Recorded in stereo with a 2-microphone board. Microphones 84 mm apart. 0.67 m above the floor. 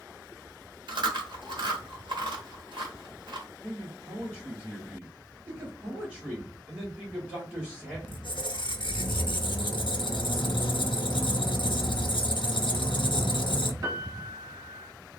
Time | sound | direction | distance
0.9 | chewing | 70° right (ahead or behind) | 1.1 m
3.6 | a man speaking | 20° right (ahead or behind) | 2 m
8.1 | a squeak | 70° left (ahead or behind) | 0.5 m
13.8 | a piano | 45° right (ahead or behind) | 1.6 m